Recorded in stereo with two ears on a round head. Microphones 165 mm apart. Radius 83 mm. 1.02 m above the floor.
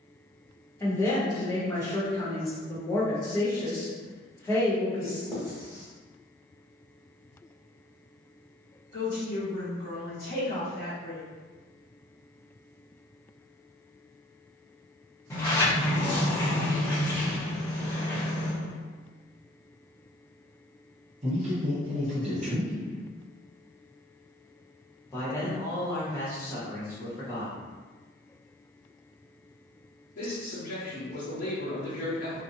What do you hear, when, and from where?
0.8 s a woman speaking: 15° left (ahead or behind), 0.9 m
5.3 s writing: 15° right (ahead or behind), 0.7 m
8.9 s a woman speaking: 50° left (ahead or behind), 0.7 m
15.3 s a sliding door: 15° left (ahead or behind), 0.8 m
21.2 s a man speaking: 30° right (ahead or behind), 0.7 m
25.1 s a man speaking: 15° left (ahead or behind), 1.1 m
30.1 s a man speaking: 55° left (ahead or behind), 0.9 m